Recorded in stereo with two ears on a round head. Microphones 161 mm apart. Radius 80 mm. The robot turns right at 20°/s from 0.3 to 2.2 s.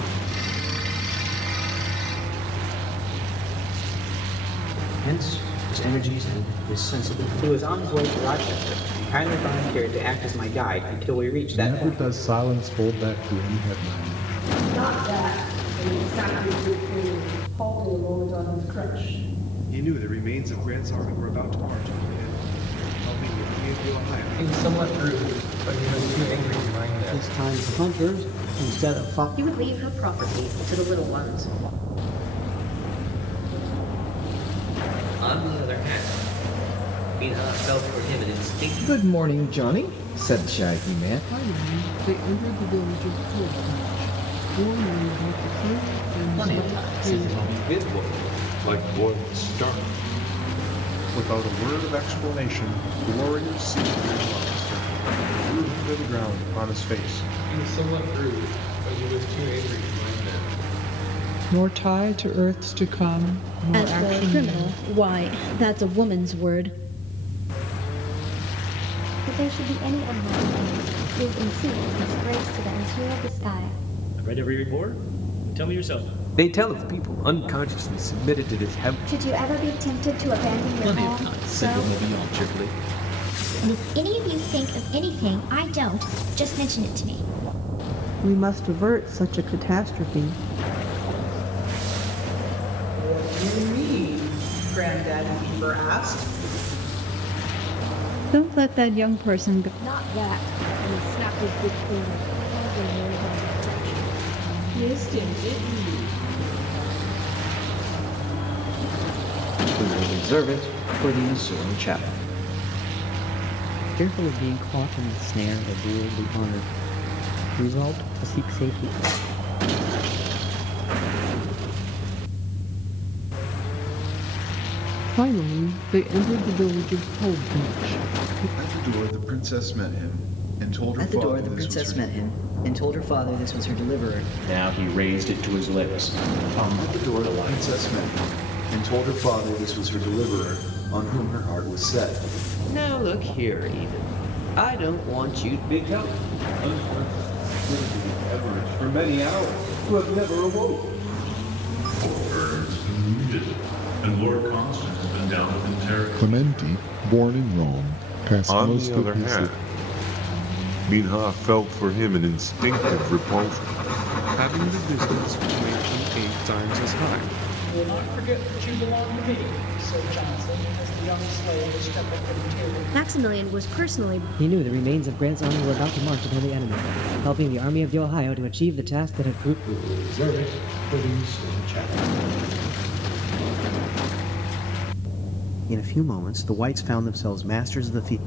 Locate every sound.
5.0 s a man speaking: 25° left (ahead or behind), 5 m
7.4 s a man speaking: centre (ahead or behind), 4 m
11.5 s a man speaking: 20° right (ahead or behind), 1.6 m
14.7 s a woman speaking: centre (ahead or behind), 9 m
19.7 s a man speaking: 55° left (ahead or behind), 4 m
24.4 s a man speaking: 20° right (ahead or behind), 7.5 m
27.1 s a man speaking: 25° right (ahead or behind), 1.5 m
29.4 s a woman speaking: 90° right, 3.5 m
35.2 s a man speaking: 60° right (ahead or behind), 4.5 m
38.8 s a man speaking: 30° left (ahead or behind), 1.2 m
41.3 s a woman speaking: 60° left (ahead or behind), 1.3 m
46.4 s a man speaking: 20° right (ahead or behind), 7.5 m
47.7 s a man speaking: 45° left (ahead or behind), 4 m
51.1 s a man speaking: 5° left (ahead or behind), 2.5 m
57.5 s a man speaking: 65° right (ahead or behind), 6 m
61.5 s a woman speaking: 40° right (ahead or behind), 1.3 m
63.7 s a woman speaking: 45° right (ahead or behind), 0.8 m
69.3 s a woman speaking: 25° right (ahead or behind), 1.3 m
74.2 s a man speaking: 50° left (ahead or behind), 2 m
76.4 s a man speaking: 20° left (ahead or behind), 1.3 m
79.1 s a woman speaking: 20° right (ahead or behind), 3.5 m
80.8 s a man speaking: 65° right (ahead or behind), 1.5 m
83.6 s a woman speaking: 50° right (ahead or behind), 1.6 m
88.2 s a woman speaking: 15° right (ahead or behind), 0.9 m
93.0 s a woman speaking: 65° right (ahead or behind), 6 m
98.3 s a woman speaking: 45° right (ahead or behind), 0.6 m
99.8 s a woman speaking: 35° left (ahead or behind), 1.5 m
104.7 s a woman speaking: 40° right (ahead or behind), 3 m
109.8 s a man speaking: 10° left (ahead or behind), 3 m
114.0 s a man speaking: 45° left (ahead or behind), 0.8 m
119.0 s tearing paper: 20° left (ahead or behind), 3 m
125.2 s a woman speaking: centre (ahead or behind), 0.5 m
128.6 s a man speaking: 80° right, 3 m
131.0 s a man speaking: 50° left (ahead or behind), 2 m
134.4 s a man speaking: 40° right (ahead or behind), 3 m
136.8 s a man speaking: 25° left (ahead or behind), 4 m
142.7 s a woman speaking: 40° left (ahead or behind), 1.4 m
145.7 s a man speaking: 35° right (ahead or behind), 3.5 m
152.0 s a man speaking: 60° right (ahead or behind), 9.5 m
156.2 s a man speaking: 45° right (ahead or behind), 0.6 m
158.5 s a man speaking: 20° right (ahead or behind), 0.9 m
162.6 s writing: 10° left (ahead or behind), 6.5 m
164.4 s a man speaking: 60° right (ahead or behind), 0.8 m
167.6 s a woman speaking: 55° left (ahead or behind), 8 m
172.9 s a woman speaking: 75° right (ahead or behind), 0.7 m
174.4 s a man speaking: 30° right (ahead or behind), 0.5 m
179.7 s a man speaking: 35° left (ahead or behind), 5 m
185.7 s a man speaking: 15° left (ahead or behind), 0.5 m